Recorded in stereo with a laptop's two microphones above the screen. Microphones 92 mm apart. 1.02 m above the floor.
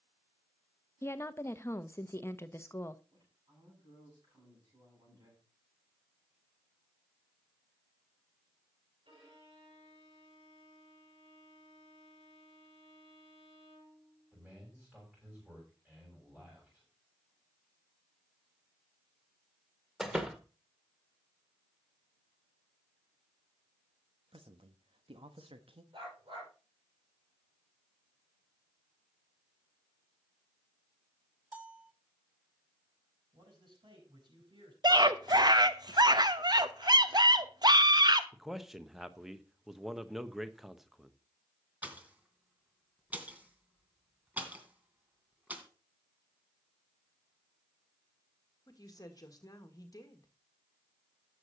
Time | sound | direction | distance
1.0 | a woman speaking | 25° left (ahead or behind) | 0.9 m
3.1 | a woman speaking | 45° right (ahead or behind) | 8 m
9.1 | a violin | 70° right (ahead or behind) | 5 m
14.3 | a man speaking | 15° right (ahead or behind) | 7 m
20.0 | a door slam | 5° right (ahead or behind) | 1.9 m
24.3 | a man speaking | 75° right (ahead or behind) | 1.2 m
25.9 | a dog barking | 65° right (ahead or behind) | 7 m
31.5 | a bell | 15° right (ahead or behind) | 0.6 m
33.3 | a man speaking | 55° right (ahead or behind) | 7.5 m
34.8 | a scream | 50° right (ahead or behind) | 1.0 m
38.3 | a man speaking | 5° right (ahead or behind) | 0.7 m
41.8 | a pop | 15° right (ahead or behind) | 2.5 m
48.7 | a woman speaking | 40° left (ahead or behind) | 1.5 m